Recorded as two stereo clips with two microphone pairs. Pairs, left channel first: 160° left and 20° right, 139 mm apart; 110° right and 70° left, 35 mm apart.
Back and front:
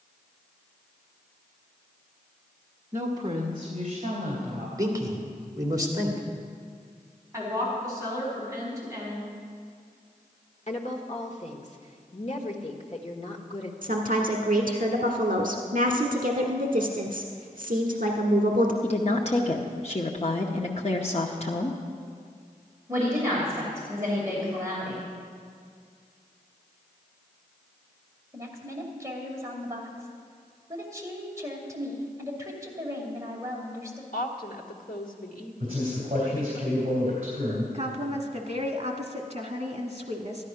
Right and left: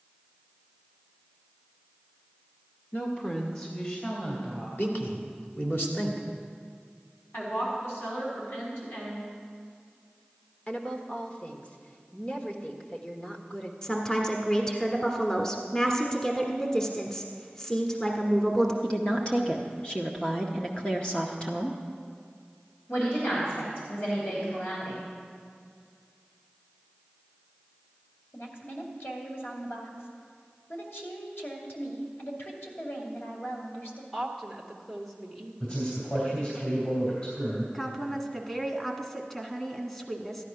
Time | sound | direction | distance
2.9 | a woman speaking | 85° right | 1.3 m
4.8 | a man speaking | 85° right | 2.5 m
7.3 | a woman speaking | 90° right | 5.5 m
10.7 | a woman speaking | 165° right | 1.5 m
13.8 | a woman speaking | 35° right | 1.4 m
18.8 | a woman speaking | 165° right | 0.9 m
22.9 | a woman speaking | 90° right | 3 m
28.3 | a woman speaking | 90° right | 2.5 m
34.1 | a woman speaking | 165° left | 1.6 m
35.6 | a man speaking | 65° right | 3.5 m
37.7 | a woman speaking | 35° right | 1.6 m